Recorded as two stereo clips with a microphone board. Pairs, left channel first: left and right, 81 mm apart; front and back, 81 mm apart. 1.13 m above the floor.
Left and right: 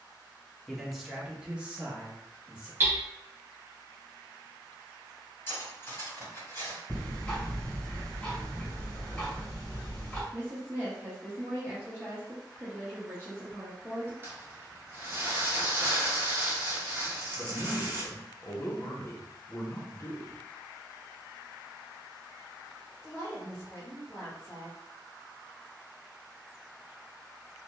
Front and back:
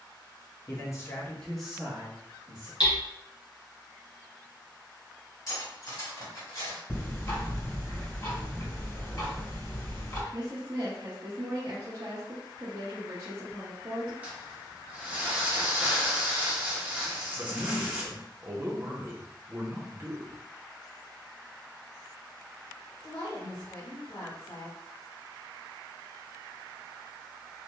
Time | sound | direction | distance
0.7 | a man speaking | 5° left | 0.8 m
2.8 | hammering | 30° right | 0.8 m
5.5 | cutlery clinking | 35° left | 1.6 m
6.9 | ticking | 20° left | 1.5 m
10.3 | a woman speaking | 145° right | 0.7 m
14.2 | crumpling | 125° right | 0.7 m
17.4 | a man speaking | 125° left | 0.6 m
23.0 | a woman speaking | 30° left | 1.5 m